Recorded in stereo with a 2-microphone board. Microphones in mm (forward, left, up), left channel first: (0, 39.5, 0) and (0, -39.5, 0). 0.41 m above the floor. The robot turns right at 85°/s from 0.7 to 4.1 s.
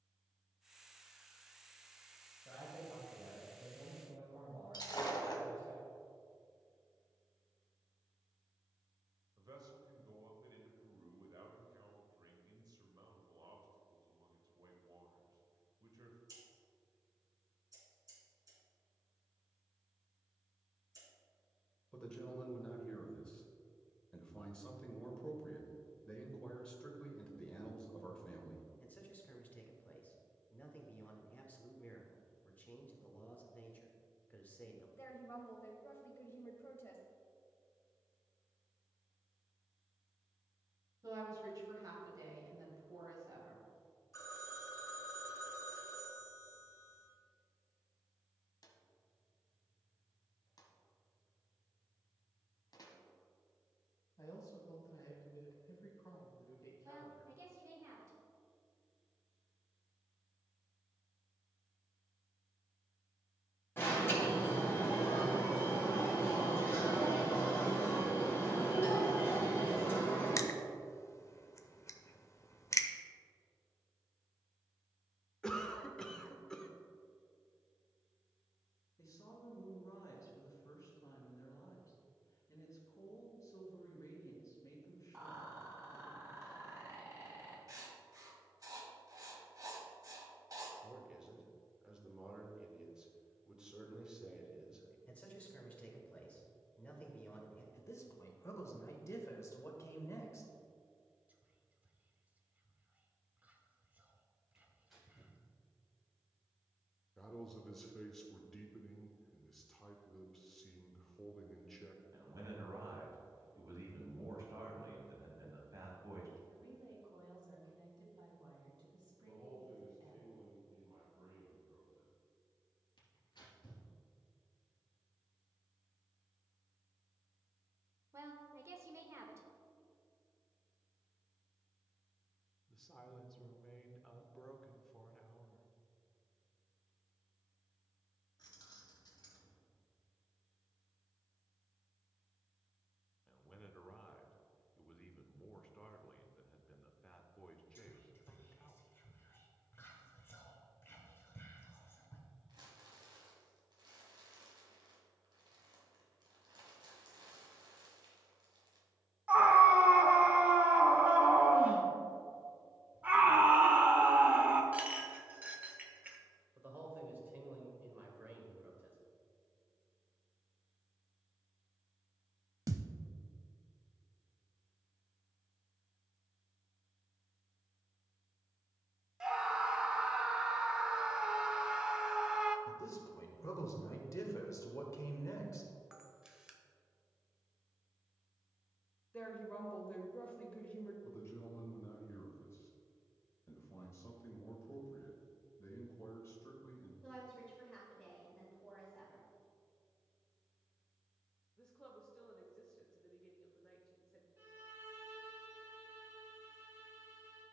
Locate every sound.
2.5 s a man speaking: 140° left, 2.5 m; by 5.7 s 80° right, 2.5 m
4.7 s breaking glass: 60° left (ahead or behind), 1.8 m
9.4 s a man speaking: 55° right (ahead or behind), 1.3 m
16.3 s scissors: 50° right (ahead or behind), 3 m
21.9 s a man speaking: 10° left (ahead or behind), 1.2 m
28.8 s a man speaking: 20° left (ahead or behind), 1.1 m
35.0 s a woman speaking: 30° left (ahead or behind), 1.5 m
41.0 s a woman speaking: 50° right (ahead or behind), 2 m
44.1 s a phone ringing: 40° left (ahead or behind), 1.5 m
48.6 s a drawer: 55° left (ahead or behind), 1.4 m
54.2 s a man speaking: 45° left (ahead or behind), 2.5 m
56.8 s a woman speaking: 40° right (ahead or behind), 2.5 m
63.8 s an alarm: 30° left (ahead or behind), 3 m
70.4 s crushing: 40° left (ahead or behind), 0.6 m
75.4 s a cough: 10° left (ahead or behind), 0.8 m
79.0 s a woman speaking: 45° left (ahead or behind), 3 m
85.1 s a rattle: 35° right (ahead or behind), 2.5 m
87.7 s writing: 50° right (ahead or behind), 1.5 m
90.8 s a man speaking: 10° right (ahead or behind), 1.2 m
95.1 s a man speaking: 20° left (ahead or behind), 1.6 m
97.7 s a man speaking: 35° left (ahead or behind), 1.3 m
101.3 s whispering: 20° right (ahead or behind), 0.8 m
104.5 s tearing paper: centre (ahead or behind), 3 m
107.2 s a man speaking: 5° left (ahead or behind), 0.8 m
112.1 s a man speaking: 50° right (ahead or behind), 2.5 m
116.5 s a woman speaking: 70° right (ahead or behind), 3 m
119.2 s a man speaking: 50° right (ahead or behind), 2.5 m
123.0 s tearing paper: 70° left (ahead or behind), 2.5 m
128.1 s a woman speaking: 40° right (ahead or behind), 1.0 m
132.7 s a woman speaking: 5° left (ahead or behind), 0.8 m
138.4 s keys jangling: 65° left (ahead or behind), 2.0 m
143.3 s a man speaking: 10° left (ahead or behind), 0.7 m
147.8 s whispering: 30° left (ahead or behind), 1.3 m
152.5 s crumpling: 75° right (ahead or behind), 1.9 m
159.3 s a scream: 20° right (ahead or behind), 1.0 m
164.7 s a clink: 20° right (ahead or behind), 0.9 m
166.6 s a man speaking: 25° right (ahead or behind), 1.7 m
172.7 s a thud: 45° right (ahead or behind), 0.5 m
179.2 s a scream: 10° right (ahead or behind), 0.7 m
182.7 s a man speaking: 40° left (ahead or behind), 1.2 m
185.9 s a camera shutter: 10° right (ahead or behind), 0.9 m
189.1 s a woman speaking: 20° left (ahead or behind), 1.4 m
191.0 s a man speaking: 35° left (ahead or behind), 1.2 m
197.0 s a woman speaking: 10° right (ahead or behind), 2 m
201.6 s a woman speaking: 10° left (ahead or behind), 1.0 m
204.4 s a violin: 30° right (ahead or behind), 2.5 m